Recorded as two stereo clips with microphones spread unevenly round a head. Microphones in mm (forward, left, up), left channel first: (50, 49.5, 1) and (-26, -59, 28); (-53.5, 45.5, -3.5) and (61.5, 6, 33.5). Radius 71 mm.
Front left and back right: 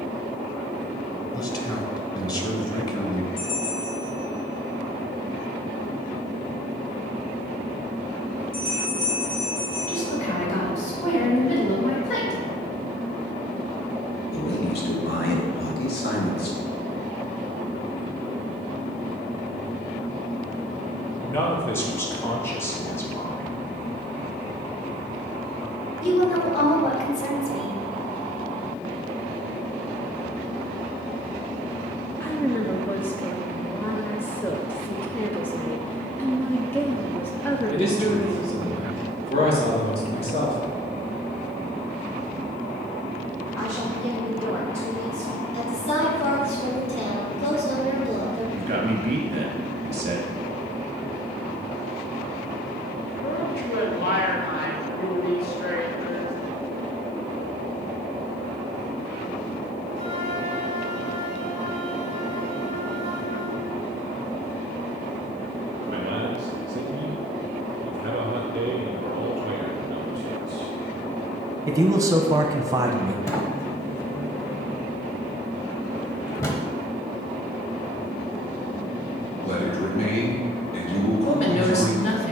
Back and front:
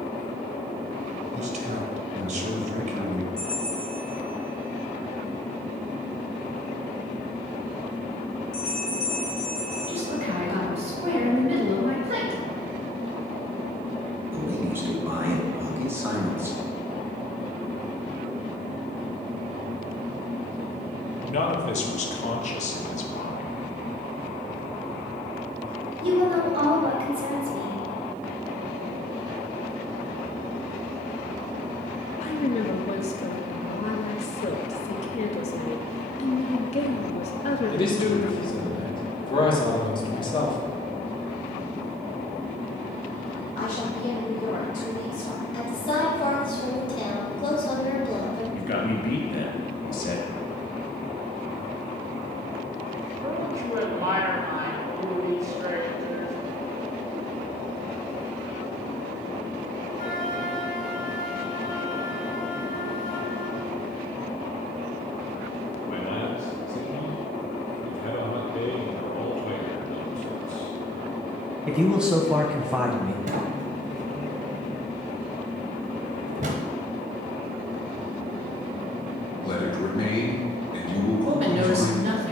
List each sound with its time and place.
1.3 s a man speaking: 10° right, 1.1 m
3.4 s a bell: 75° left, 3 m
9.9 s a woman speaking: 15° left, 2.5 m
14.3 s a man speaking: 45° left, 1.5 m
21.2 s a man speaking: 130° left, 1.3 m
26.0 s a woman speaking: 20° left, 1.8 m
32.2 s a woman speaking: 140° left, 0.6 m
37.7 s a man speaking: 105° left, 1.9 m
43.5 s a woman speaking: 140° left, 1.8 m
45.5 s a woman speaking: 105° left, 2.5 m
48.5 s a man speaking: 160° right, 1.6 m
53.2 s a woman speaking: 40° left, 1.6 m
60.0 s a flute: 165° right, 2 m
65.9 s a man speaking: 160° right, 1.0 m
71.7 s a man speaking: 80° right, 0.8 m
73.3 s a sliding door: 20° right, 1.0 m
79.4 s a man speaking: 105° left, 2 m
81.1 s a woman speaking: 15° left, 1.8 m